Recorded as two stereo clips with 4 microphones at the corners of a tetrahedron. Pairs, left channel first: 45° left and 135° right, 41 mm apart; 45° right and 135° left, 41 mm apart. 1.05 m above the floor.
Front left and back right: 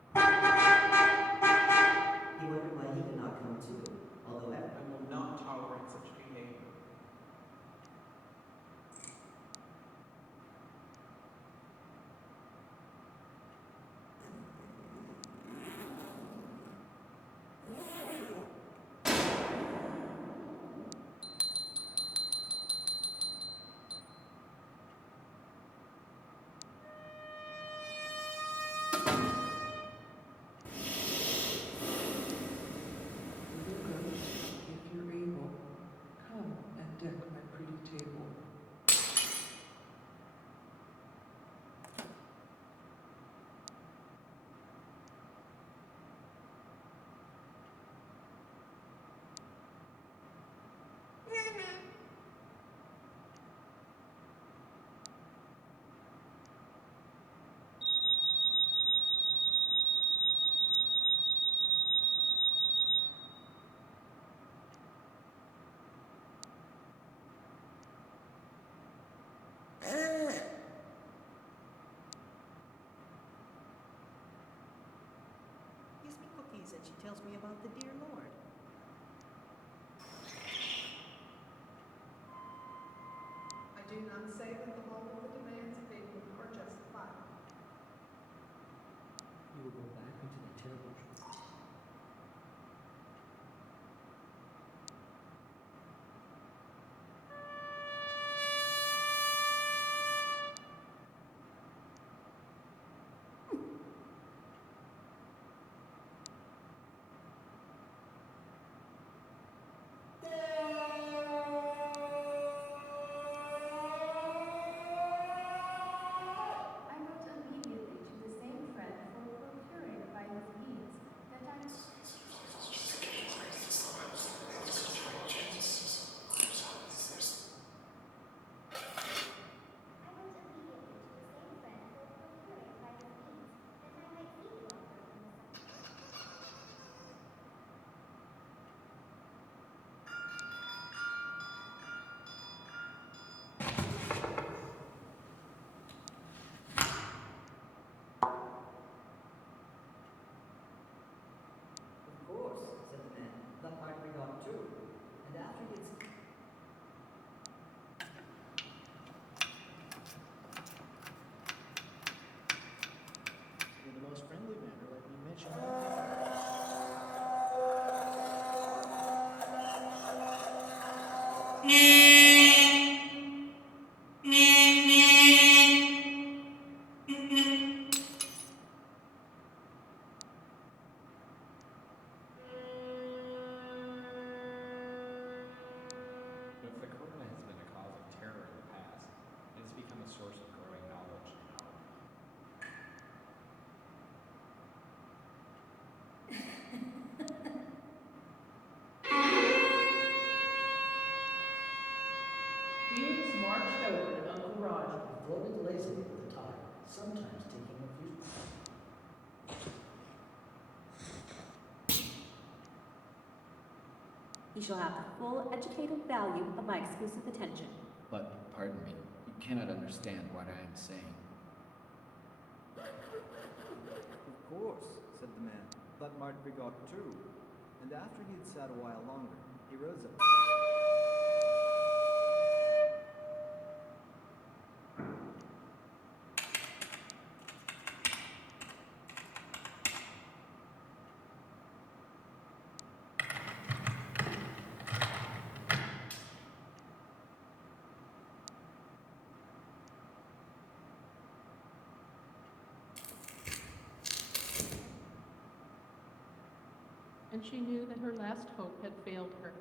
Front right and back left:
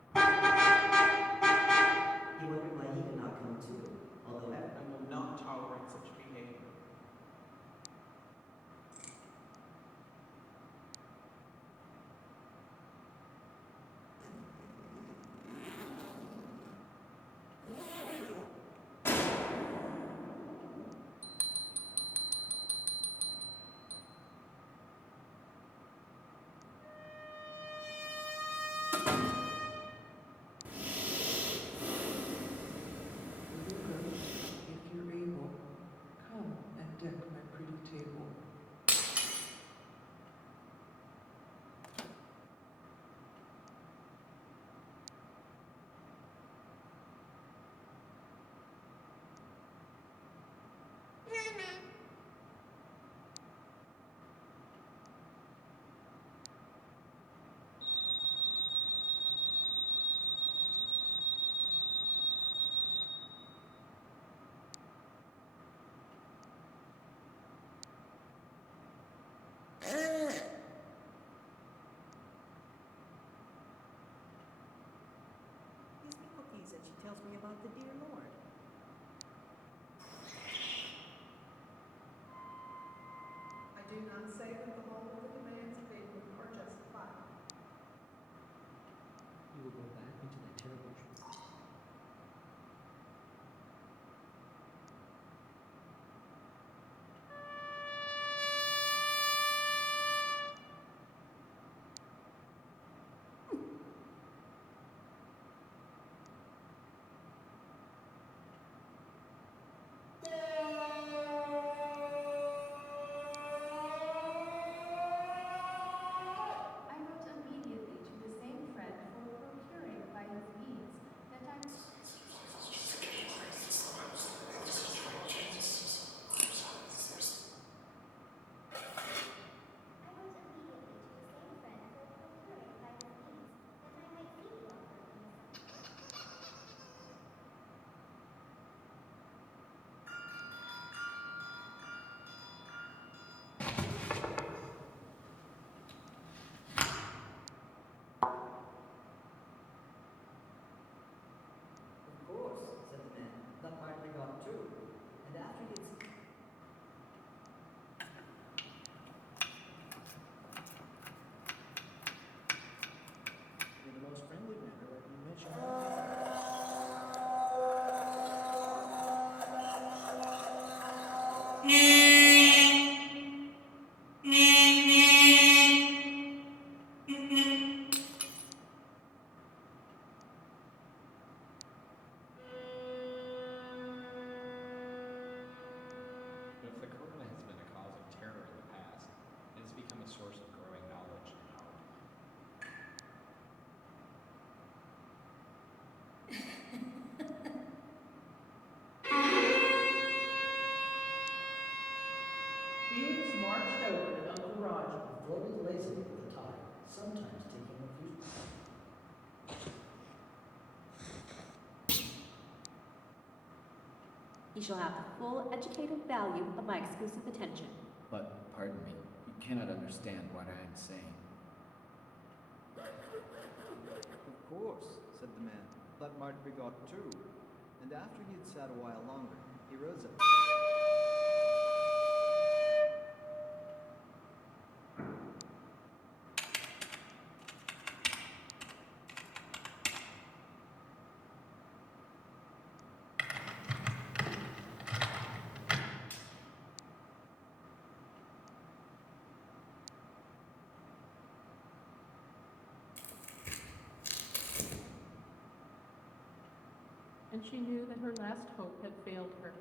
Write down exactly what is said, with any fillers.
He wondered why he could not come to it, although I will not tolerate such behavior. And she tells me about the dear Lord. I do not say that the whole of the demands of England are justified. You will go back into that terrible truth. Felix marched over to Uncle Roger. He floated lazily with the tide, sometimes taking a few. He shall have the full educative value of my exclusive attention. But, pardon me, you cannot understand what I am saying. Of course, said the man. That might be got too. And after he had sat a while longer, he rose up. And she knew that her last hope had failed her.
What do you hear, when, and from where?
0.1 s a car horn: 35° left, 4.5 m
2.4 s a man speaking: 70° left, 7 m
4.8 s a woman speaking: 95° right, 5 m
8.9 s a crack: 70° left, 1.4 m
14.2 s a zipper: 25° left, 0.9 m
19.1 s a gunshot: 55° right, 1.5 m
21.2 s a bell: 155° left, 1.0 m
26.8 s a trumpet: 80° left, 7.5 m
28.9 s a door slam: 165° left, 1.3 m
30.6 s breathing: 85° left, 2 m
33.5 s a woman speaking: straight ahead, 2.5 m
38.9 s breaking glass: 80° left, 3 m
41.8 s a microwave: 110° right, 0.6 m
51.3 s a child speaking: 40° left, 0.8 m
57.8 s an alarm: 70° right, 3 m
69.8 s a squeak: 45° left, 1.0 m
76.0 s a man speaking: 125° left, 1.4 m
80.0 s a bird: 40° right, 6 m
82.3 s a flute: 10° left, 1.1 m
83.8 s a woman speaking: 105° left, 4 m
89.5 s a man speaking: 15° left, 1.4 m
91.1 s dripping: 70° left, 3.5 m
97.3 s a trumpet: 5° left, 0.7 m
103.5 s a cat meowing: 5° right, 1.3 m
110.2 s a shout: 30° left, 4 m
116.9 s a woman speaking: 95° right, 5.5 m
121.7 s whispering: 100° left, 3 m
126.3 s a crack: 90° right, 0.9 m
128.7 s dishes clattering: 45° right, 1.0 m
130.0 s a woman speaking: 85° right, 5.5 m
135.5 s a squeak: 15° left, 2 m
140.1 s a doorbell: 110° left, 6.5 m
143.6 s writing: 5° left, 1.6 m
148.2 s a thud: 135° left, 1.0 m
152.1 s a man speaking: straight ahead, 4 m
156.0 s a finger snap: 10° left, 1.9 m
158.0 s chopping: 60° right, 0.7 m
163.8 s a man speaking: 70° right, 1.4 m
165.4 s a blender: 90° left, 1.7 m
171.6 s a car horn: 95° left, 5.5 m
177.9 s breaking glass: 135° left, 1.1 m
182.4 s a violin: 110° right, 3.5 m
186.6 s a man speaking: 110° right, 1.7 m
192.6 s tapping: 65° left, 8 m
196.3 s a giggle: 50° left, 1.9 m
199.0 s a violin: 75° right, 5.5 m
202.9 s a woman speaking: 65° right, 3 m
205.1 s a man speaking: 90° left, 4.5 m
208.2 s footsteps: 10° left, 3 m; by 211.6 s 130° right, 1.1 m
211.9 s a clunk: 100° right, 1.1 m
214.6 s a woman speaking: 165° right, 1.9 m
218.1 s a man speaking: 75° right, 1.6 m
222.8 s scissors: 95° left, 1.9 m
224.3 s a man speaking: 70° left, 1.2 m
230.2 s a flute: 30° left, 0.8 m
235.0 s an explosion: 15° left, 2.5 m
236.4 s typing on a keyboard: 30° left, 1.2 m
243.2 s typing on a keyboard: 165° right, 1.4 m
246.1 s frying: 10° right, 3 m
253.0 s tearing paper: 35° right, 1.6 m
257.3 s a woman speaking: 25° right, 1.2 m